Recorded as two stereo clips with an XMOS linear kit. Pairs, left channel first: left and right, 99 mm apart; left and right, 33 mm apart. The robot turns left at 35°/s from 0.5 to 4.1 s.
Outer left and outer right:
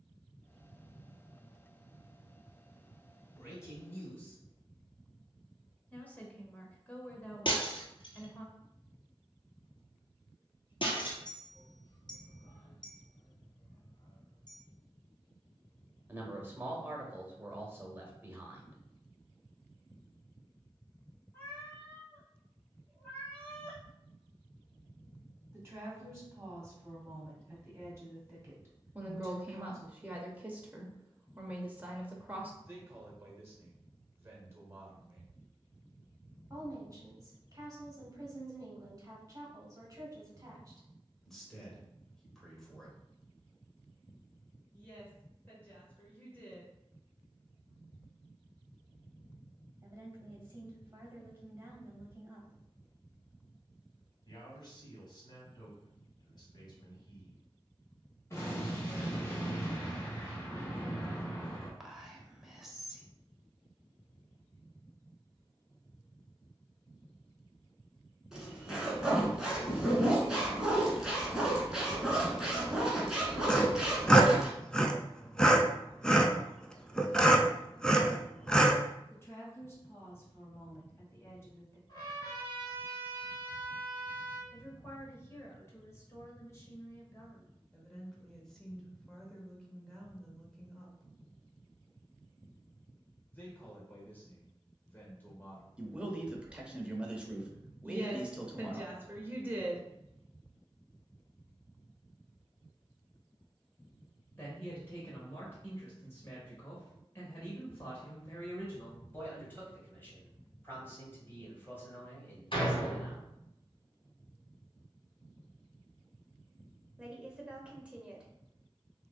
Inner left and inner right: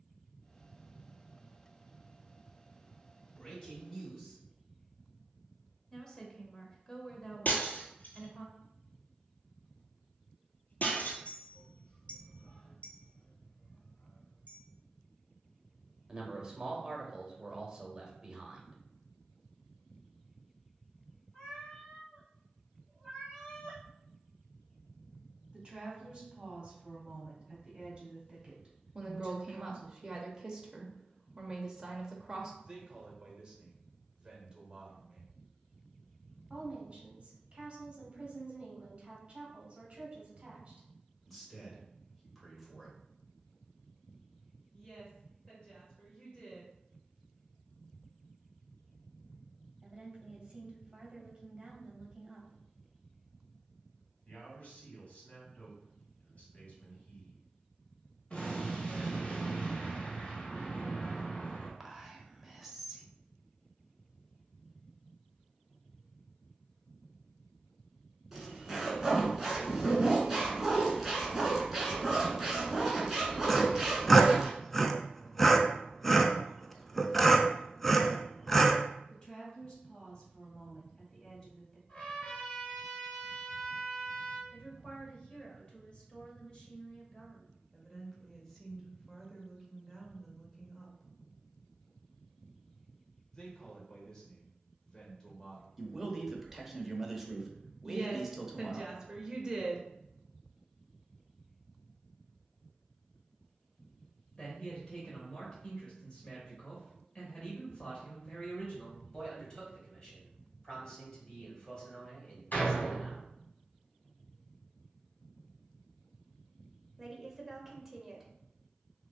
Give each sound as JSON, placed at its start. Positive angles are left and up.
{"t": 3.4, "sound": "a man speaking", "side_deg": 40, "distance_m": 2.0}
{"t": 5.9, "sound": "a woman speaking", "side_deg": 15, "distance_m": 1.0}
{"t": 7.5, "sound": "breaking glass", "side_deg": 55, "distance_m": 1.0}
{"t": 11.2, "sound": "a clink", "side_deg": 45, "distance_m": 1.5}
{"t": 16.1, "sound": "a man speaking", "side_deg": -20, "distance_m": 1.1}
{"t": 21.3, "sound": "a cat meowing", "side_deg": 20, "distance_m": 2.5}
{"t": 25.5, "sound": "a woman speaking", "side_deg": -25, "distance_m": 2.0}
{"t": 28.9, "sound": "a woman speaking", "side_deg": -15, "distance_m": 0.8}
{"t": 32.6, "sound": "a man speaking", "side_deg": -25, "distance_m": 1.3}
{"t": 36.5, "sound": "a woman speaking", "side_deg": -35, "distance_m": 1.7}
{"t": 41.2, "sound": "a man speaking", "side_deg": 5, "distance_m": 1.7}
{"t": 44.7, "sound": "a woman speaking", "side_deg": 20, "distance_m": 1.5}
{"t": 49.8, "sound": "a woman speaking", "side_deg": -25, "distance_m": 2.0}
{"t": 54.2, "sound": "a man speaking", "side_deg": 45, "distance_m": 1.8}
{"t": 58.3, "sound": "an explosion", "side_deg": 30, "distance_m": 1.4}
{"t": 61.8, "sound": "whispering", "side_deg": -5, "distance_m": 1.1}
{"t": 68.3, "sound": "a zipper", "side_deg": -5, "distance_m": 1.6}
{"t": 73.5, "sound": "sawing", "side_deg": 10, "distance_m": 0.5}
{"t": 79.1, "sound": "a woman speaking", "side_deg": 25, "distance_m": 1.9}
{"t": 81.9, "sound": "a trumpet", "side_deg": 40, "distance_m": 2.5}
{"t": 84.5, "sound": "a woman speaking", "side_deg": 30, "distance_m": 1.2}
{"t": 87.7, "sound": "a woman speaking", "side_deg": 5, "distance_m": 1.2}
{"t": 93.3, "sound": "a man speaking", "side_deg": 20, "distance_m": 1.0}
{"t": 95.8, "sound": "a man speaking", "side_deg": -10, "distance_m": 0.8}
{"t": 97.8, "sound": "a woman speaking", "side_deg": -20, "distance_m": 1.1}
{"t": 104.4, "sound": "a man speaking", "side_deg": 25, "distance_m": 1.3}
{"t": 109.1, "sound": "a man speaking", "side_deg": 20, "distance_m": 2.0}
{"t": 112.5, "sound": "a door slam", "side_deg": 60, "distance_m": 1.7}
{"t": 117.0, "sound": "a woman speaking", "side_deg": -10, "distance_m": 1.0}